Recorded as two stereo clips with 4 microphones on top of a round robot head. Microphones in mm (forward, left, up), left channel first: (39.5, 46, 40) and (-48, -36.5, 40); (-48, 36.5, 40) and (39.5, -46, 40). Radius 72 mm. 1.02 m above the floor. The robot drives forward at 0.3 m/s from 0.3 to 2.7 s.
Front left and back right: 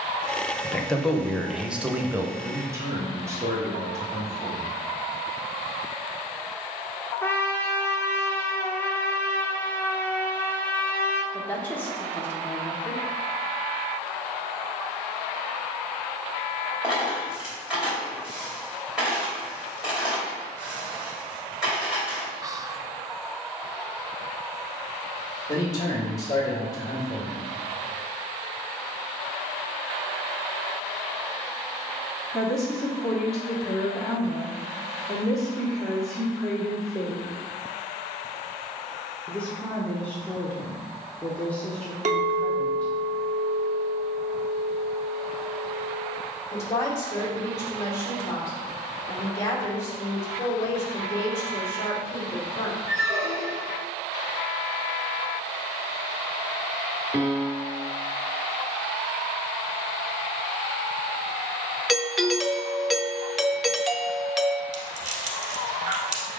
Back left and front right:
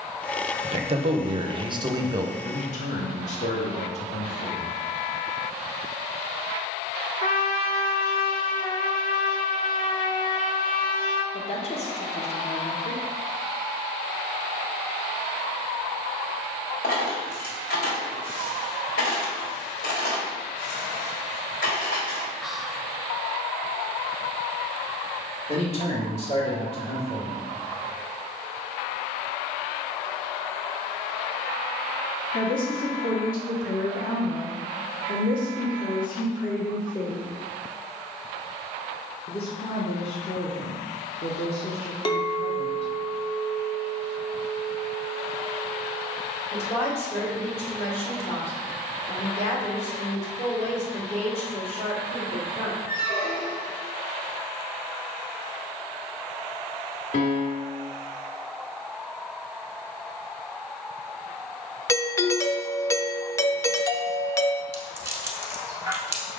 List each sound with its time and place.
0.6 s a man speaking: 35° right, 0.9 m; by 2.3 s 85° right, 0.7 m
2.4 s a man speaking: 155° left, 1.5 m
7.2 s a trumpet: 115° left, 0.7 m
11.3 s a woman speaking: 115° left, 1.3 m
16.8 s a dropped coin: 140° left, 2.5 m
22.4 s whispering: 130° right, 0.8 m
25.5 s a man speaking: 105° left, 2 m
32.3 s a woman speaking: 130° left, 1.8 m
39.3 s a woman speaking: 120° left, 1.1 m
42.0 s a clink: 170° right, 0.7 m
46.5 s a woman speaking: 110° left, 2 m
52.9 s a squeak: 175° left, 0.8 m
57.1 s a piano: 155° left, 0.6 m
61.9 s a doorbell: 135° left, 0.5 m
64.7 s a rattle: 110° right, 1.4 m